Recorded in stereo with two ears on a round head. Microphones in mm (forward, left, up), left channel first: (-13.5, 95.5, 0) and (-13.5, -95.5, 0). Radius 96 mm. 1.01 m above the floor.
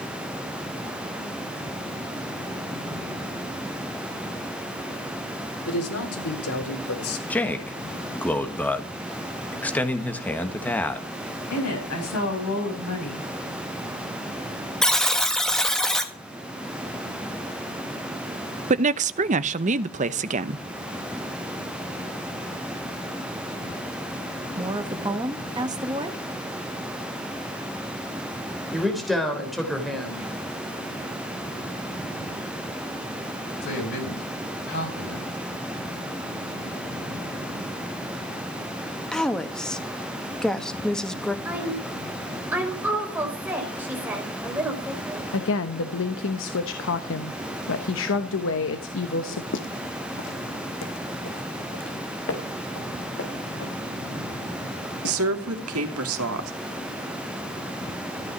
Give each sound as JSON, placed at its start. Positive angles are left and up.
{"t": 5.7, "sound": "a man speaking", "side_deg": 80, "distance_m": 3.5}
{"t": 7.3, "sound": "a man speaking", "side_deg": 5, "distance_m": 1.5}
{"t": 11.5, "sound": "a woman speaking", "side_deg": 75, "distance_m": 6.0}
{"t": 14.8, "sound": "a buzzer", "side_deg": 0, "distance_m": 1.7}
{"t": 18.7, "sound": "a woman speaking", "side_deg": -35, "distance_m": 0.6}
{"t": 24.6, "sound": "a woman speaking", "side_deg": -20, "distance_m": 1.5}
{"t": 28.7, "sound": "a man speaking", "side_deg": 0, "distance_m": 3.0}
{"t": 33.6, "sound": "a man speaking", "side_deg": 45, "distance_m": 7.5}
{"t": 39.1, "sound": "a woman speaking", "side_deg": 5, "distance_m": 1.4}
{"t": 41.5, "sound": "a woman speaking", "side_deg": -10, "distance_m": 4.0}
{"t": 45.3, "sound": "a woman speaking", "side_deg": 60, "distance_m": 1.1}
{"t": 49.5, "sound": "footsteps", "side_deg": 60, "distance_m": 1.9}
{"t": 55.0, "sound": "a woman speaking", "side_deg": -75, "distance_m": 2.0}